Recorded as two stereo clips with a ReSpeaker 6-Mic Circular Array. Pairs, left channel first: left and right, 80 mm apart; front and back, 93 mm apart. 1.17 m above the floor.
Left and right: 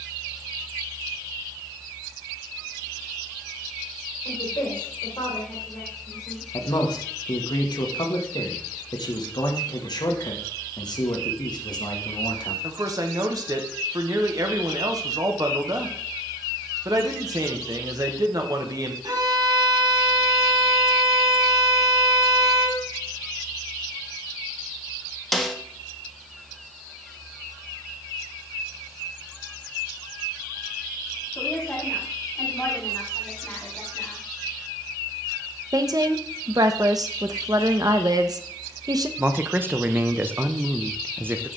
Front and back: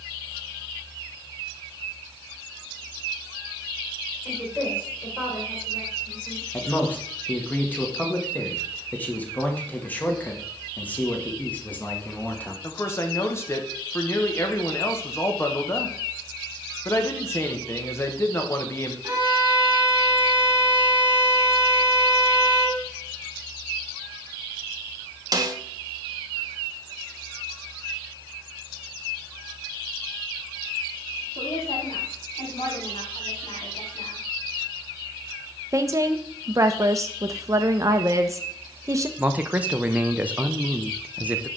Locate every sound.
4.2 s a woman speaking: 70° left, 4 m
6.5 s a man speaking: 70° left, 1.3 m
12.6 s a man speaking: 60° right, 1.2 m
19.0 s a violin: 115° right, 4.5 m
25.3 s a snare drum: straight behind, 0.8 m
31.4 s a woman speaking: 15° left, 3 m
35.7 s a woman speaking: 125° right, 0.7 m
39.2 s a man speaking: 120° right, 0.6 m